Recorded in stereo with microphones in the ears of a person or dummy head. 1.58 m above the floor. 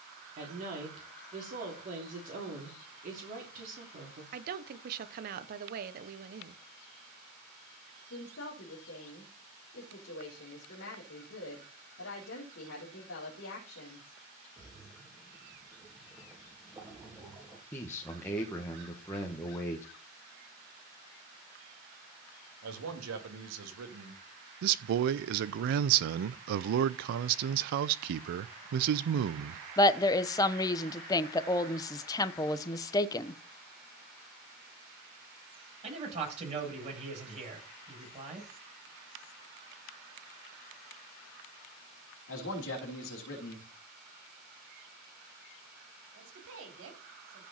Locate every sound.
0.4 s a woman speaking: 45° right (ahead or behind), 3.5 m
4.3 s a woman speaking: 50° right (ahead or behind), 1.2 m
8.1 s a woman speaking: 60° left (ahead or behind), 4.5 m
14.6 s a splash: 15° right (ahead or behind), 3 m
17.7 s a man speaking: 15° left (ahead or behind), 1.4 m
22.6 s a man speaking: 85° right, 2.5 m
24.6 s a man speaking: 55° right (ahead or behind), 0.6 m
29.8 s a woman speaking: 20° left (ahead or behind), 0.8 m
35.8 s a man speaking: 35° right (ahead or behind), 7 m
42.3 s a man speaking: 65° left (ahead or behind), 4 m
46.1 s a woman speaking: 75° right (ahead or behind), 3.5 m